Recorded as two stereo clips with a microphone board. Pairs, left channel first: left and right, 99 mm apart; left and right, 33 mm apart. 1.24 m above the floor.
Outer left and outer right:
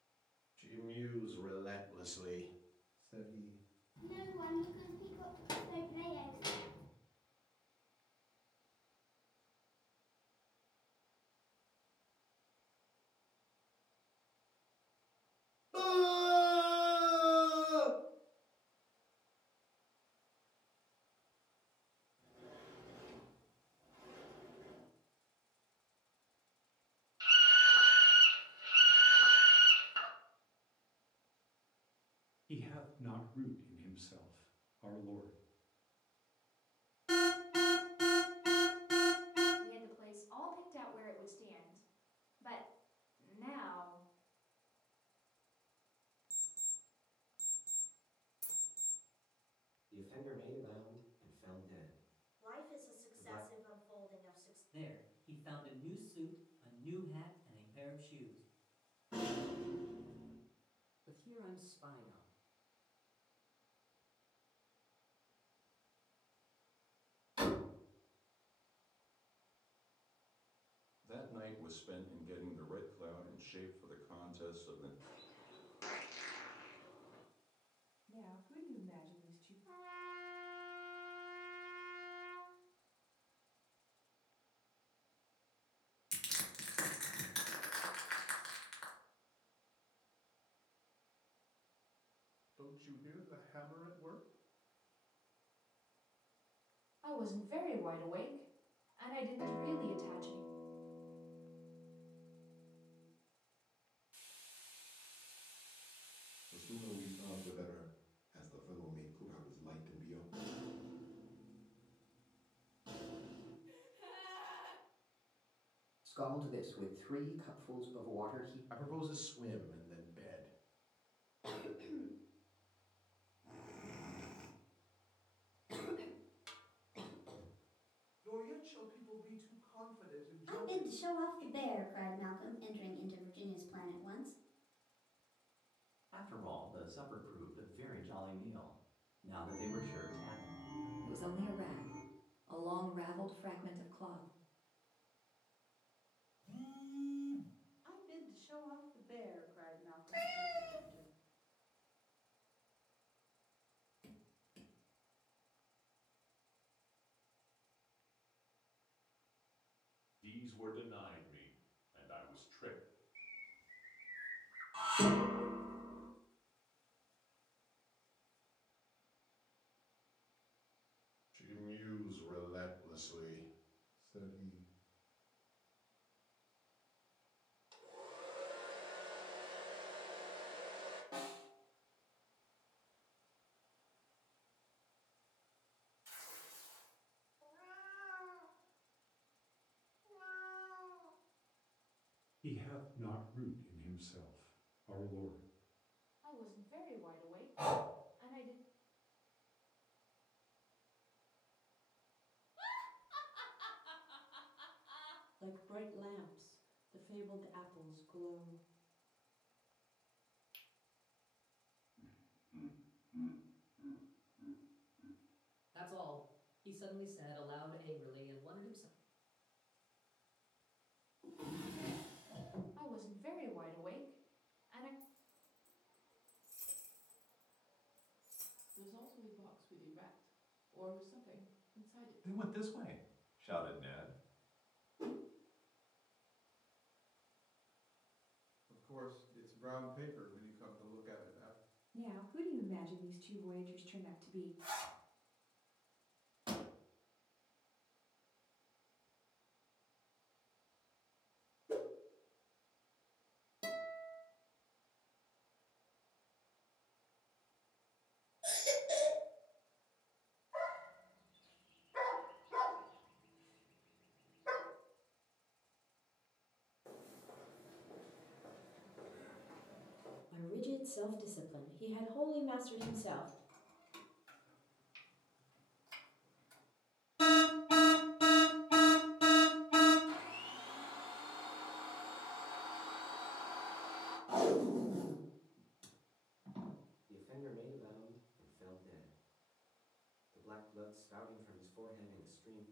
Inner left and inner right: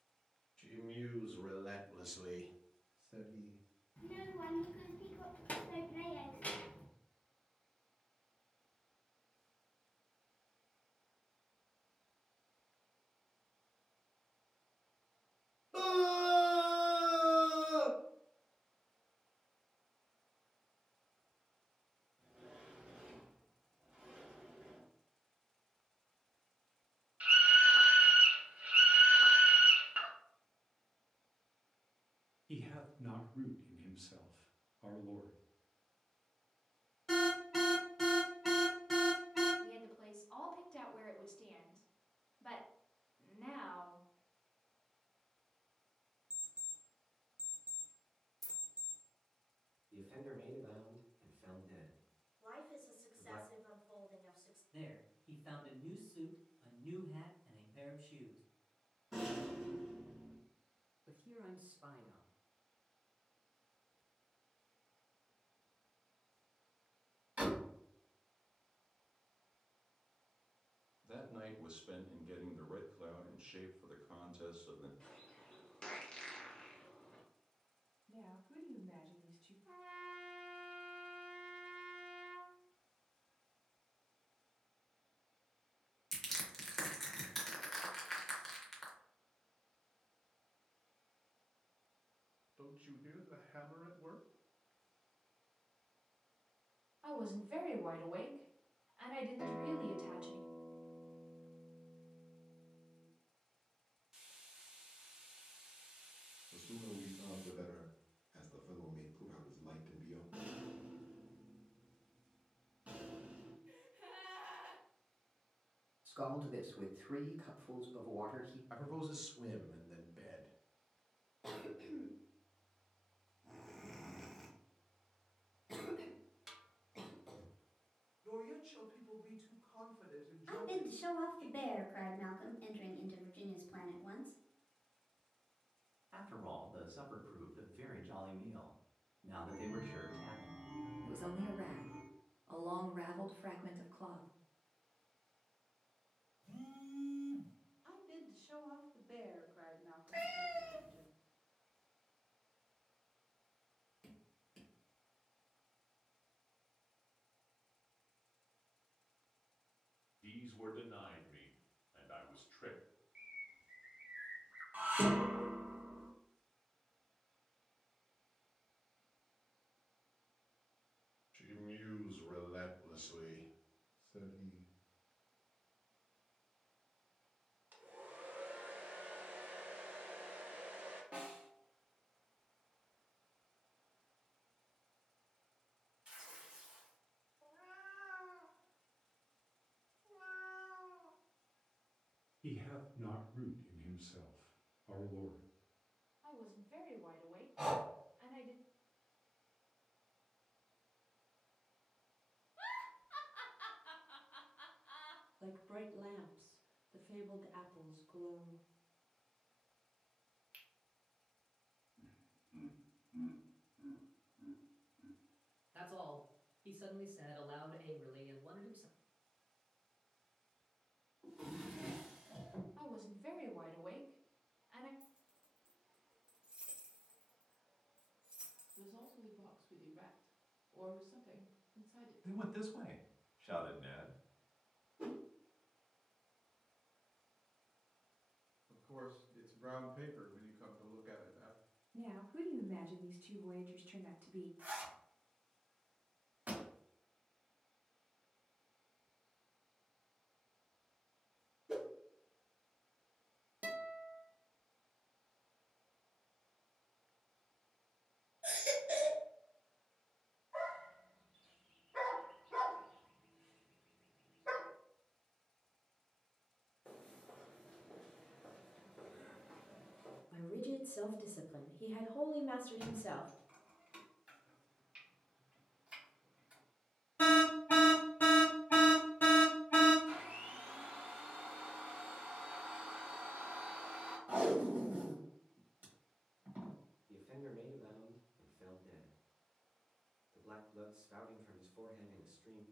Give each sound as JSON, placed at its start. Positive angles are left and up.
{"t": 0.6, "sound": "a man speaking", "side_deg": 20, "distance_m": 0.9}
{"t": 4.0, "sound": "a child speaking", "side_deg": 45, "distance_m": 0.5}
{"t": 15.7, "sound": "a scream", "side_deg": 0, "distance_m": 1.5}
{"t": 22.2, "sound": "a sliding door", "side_deg": -30, "distance_m": 1.1}
{"t": 27.2, "sound": "a scream", "side_deg": -40, "distance_m": 0.7}
{"t": 32.5, "sound": "a man speaking", "side_deg": 10, "distance_m": 0.7}
{"t": 37.1, "sound": "an alarm", "side_deg": 0, "distance_m": 0.7}
{"t": 39.6, "sound": "a woman speaking", "side_deg": 25, "distance_m": 0.7}
{"t": 46.3, "sound": "an alarm clock", "side_deg": -40, "distance_m": 0.7}
{"t": 48.4, "sound": "keys jangling", "side_deg": 5, "distance_m": 0.8}
{"t": 49.9, "sound": "a man speaking", "side_deg": -65, "distance_m": 1.6}
{"t": 52.4, "sound": "a woman speaking", "side_deg": 0, "distance_m": 1.7}
{"t": 54.7, "sound": "a man speaking", "side_deg": -5, "distance_m": 1.6}
{"t": 59.1, "sound": "a rattle", "side_deg": -10, "distance_m": 1.5}
{"t": 61.1, "sound": "a man speaking", "side_deg": -50, "distance_m": 0.7}
{"t": 67.4, "sound": "a door slam", "side_deg": -65, "distance_m": 1.8}
{"t": 71.0, "sound": "a man speaking", "side_deg": -25, "distance_m": 0.7}
{"t": 75.0, "sound": "a bird", "side_deg": 30, "distance_m": 0.8}
{"t": 78.1, "sound": "a woman speaking", "side_deg": 20, "distance_m": 1.1}
{"t": 79.7, "sound": "a trumpet", "side_deg": -40, "distance_m": 0.9}
{"t": 86.1, "sound": "crushing", "side_deg": 5, "distance_m": 0.8}
{"t": 92.6, "sound": "a man speaking", "side_deg": -40, "distance_m": 0.6}
{"t": 97.0, "sound": "a woman speaking", "side_deg": -35, "distance_m": 1.1}
{"t": 99.4, "sound": "a guitar", "side_deg": -20, "distance_m": 1.2}
{"t": 104.1, "sound": "frying", "side_deg": -15, "distance_m": 0.8}
{"t": 106.5, "sound": "a man speaking", "side_deg": 10, "distance_m": 1.1}
{"t": 110.3, "sound": "a rattle", "side_deg": -50, "distance_m": 0.7}
{"t": 113.7, "sound": "a gasp", "side_deg": -65, "distance_m": 1.3}
{"t": 116.0, "sound": "a man speaking", "side_deg": -80, "distance_m": 1.3}
{"t": 118.7, "sound": "a man speaking", "side_deg": -10, "distance_m": 0.7}
{"t": 121.4, "sound": "a cough", "side_deg": 10, "distance_m": 0.5}
{"t": 126.5, "sound": "a snare drum", "side_deg": -5, "distance_m": 0.5}
{"t": 128.2, "sound": "a woman speaking", "side_deg": -15, "distance_m": 1.4}
{"t": 130.5, "sound": "a woman speaking", "side_deg": 60, "distance_m": 1.0}
{"t": 136.1, "sound": "a man speaking", "side_deg": -60, "distance_m": 1.1}
{"t": 139.5, "sound": "a chime", "side_deg": -30, "distance_m": 0.7}
{"t": 141.0, "sound": "a woman speaking", "side_deg": -85, "distance_m": 1.1}
{"t": 146.4, "sound": "a phone buzzing", "side_deg": -5, "distance_m": 1.4}
{"t": 147.8, "sound": "a woman speaking", "side_deg": -10, "distance_m": 1.5}
{"t": 150.1, "sound": "a cat meowing", "side_deg": -50, "distance_m": 1.6}
{"t": 154.0, "sound": "dripping", "side_deg": 0, "distance_m": 1.2}
{"t": 160.2, "sound": "a man speaking", "side_deg": 65, "distance_m": 1.0}
{"t": 163.2, "sound": "a bird", "side_deg": -35, "distance_m": 0.7}
{"t": 164.7, "sound": "dishes clattering", "side_deg": -70, "distance_m": 0.6}
{"t": 171.3, "sound": "a man speaking", "side_deg": 45, "distance_m": 0.8}
{"t": 177.7, "sound": "a hair dryer", "side_deg": -60, "distance_m": 0.6}
{"t": 181.1, "sound": "a snare drum", "side_deg": -45, "distance_m": 1.2}
{"t": 186.1, "sound": "tearing paper", "side_deg": -30, "distance_m": 1.3}
{"t": 187.4, "sound": "a cat meowing", "side_deg": 0, "distance_m": 0.7}
{"t": 192.4, "sound": "a man speaking", "side_deg": 20, "distance_m": 0.7}
{"t": 196.2, "sound": "a woman speaking", "side_deg": -40, "distance_m": 1.3}
{"t": 197.6, "sound": "breathing", "side_deg": -15, "distance_m": 1.1}
{"t": 202.6, "sound": "a giggle", "side_deg": 60, "distance_m": 0.5}
{"t": 205.4, "sound": "a woman speaking", "side_deg": -85, "distance_m": 1.1}
{"t": 210.5, "sound": "cutlery clinking", "side_deg": -55, "distance_m": 0.5}
{"t": 212.0, "sound": "laughter", "side_deg": 0, "distance_m": 1.6}
{"t": 215.7, "sound": "a man speaking", "side_deg": -55, "distance_m": 0.9}
{"t": 217.9, "sound": "a cowbell", "side_deg": 0, "distance_m": 1.9}
{"t": 221.2, "sound": "a drawer", "side_deg": -15, "distance_m": 1.0}
{"t": 222.8, "sound": "a woman speaking", "side_deg": -5, "distance_m": 0.8}
{"t": 225.0, "sound": "keys jangling", "side_deg": -35, "distance_m": 0.6}
{"t": 228.8, "sound": "a woman speaking", "side_deg": -35, "distance_m": 0.8}
{"t": 232.2, "sound": "a man speaking", "side_deg": -5, "distance_m": 1.0}
{"t": 235.0, "sound": "a whoosh", "side_deg": -35, "distance_m": 1.4}
{"t": 238.7, "sound": "a man speaking", "side_deg": -35, "distance_m": 1.1}
{"t": 241.9, "sound": "a woman speaking", "side_deg": -85, "distance_m": 1.2}
{"t": 244.6, "sound": "a zipper", "side_deg": -55, "distance_m": 1.0}
{"t": 246.5, "sound": "a pop", "side_deg": -55, "distance_m": 0.5}
{"t": 251.7, "sound": "a whoosh", "side_deg": -25, "distance_m": 0.8}
{"t": 253.6, "sound": "a guitar", "side_deg": -55, "distance_m": 0.6}
{"t": 258.4, "sound": "a baby crying", "side_deg": -50, "distance_m": 0.7}
{"t": 260.5, "sound": "a dog barking", "side_deg": 0, "distance_m": 1.1}
{"t": 266.9, "sound": "footsteps", "side_deg": 25, "distance_m": 1.3}
{"t": 270.3, "sound": "a woman speaking", "side_deg": 75, "distance_m": 0.7}
{"t": 272.8, "sound": "a thud", "side_deg": -50, "distance_m": 1.7}
{"t": 274.3, "sound": "chopping", "side_deg": -40, "distance_m": 1.2}
{"t": 277.2, "sound": "an alarm", "side_deg": 70, "distance_m": 0.8}
{"t": 280.1, "sound": "a blender", "side_deg": -60, "distance_m": 1.1}
{"t": 284.3, "sound": "tape being pulled", "side_deg": -80, "distance_m": 1.2}
{"t": 287.1, "sound": "a man speaking", "side_deg": -30, "distance_m": 1.1}